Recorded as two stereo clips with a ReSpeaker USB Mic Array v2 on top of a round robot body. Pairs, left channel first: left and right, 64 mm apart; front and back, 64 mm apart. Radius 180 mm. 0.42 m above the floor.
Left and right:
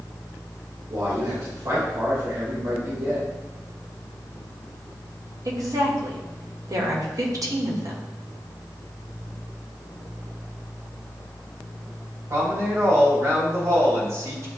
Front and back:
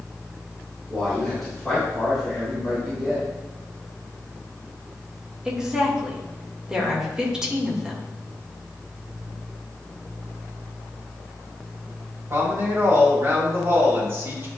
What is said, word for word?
Why, you have to fight hard for everybody to get. Exactly. There are fifteen of them. Promenade all round the hall and seat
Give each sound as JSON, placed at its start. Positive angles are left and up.
{"t": 0.9, "sound": "a man speaking", "azimuth_deg": -85, "distance_m": 3.0}
{"t": 5.5, "sound": "a woman speaking", "azimuth_deg": -100, "distance_m": 2.0}
{"t": 12.3, "sound": "a woman speaking", "azimuth_deg": -130, "distance_m": 3.0}